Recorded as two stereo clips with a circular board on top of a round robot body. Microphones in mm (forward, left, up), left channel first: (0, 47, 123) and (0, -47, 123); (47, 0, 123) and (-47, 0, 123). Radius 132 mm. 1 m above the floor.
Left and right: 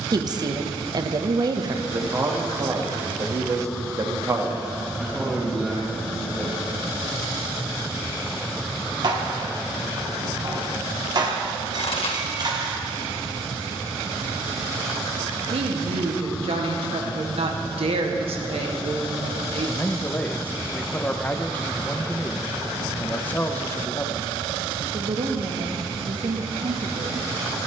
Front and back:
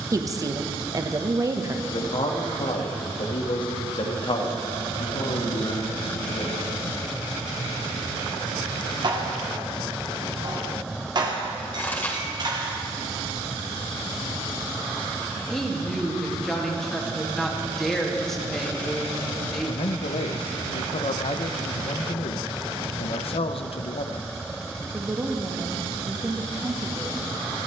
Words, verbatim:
He was seated, evidently waiting for me. The father called that he was that he called. He knew that Johnny Truck would not dare disobey him. He hung delayed. We put our baggage in one canoe, and ourselves into the other. The little man was independent.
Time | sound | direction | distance
0.1 | a woman speaking | 130° right | 1.3 m
1.9 | a man speaking | 30° right | 1.9 m
5.0 | a man speaking | 15° right | 5.5 m
9.0 | dishes clattering | 135° right | 2.0 m
11.8 | a pop | 75° left | 2.5 m
15.5 | a woman speaking | 85° right | 2.5 m
19.7 | a man speaking | 15° left | 0.6 m
24.9 | a woman speaking | 115° right | 1.5 m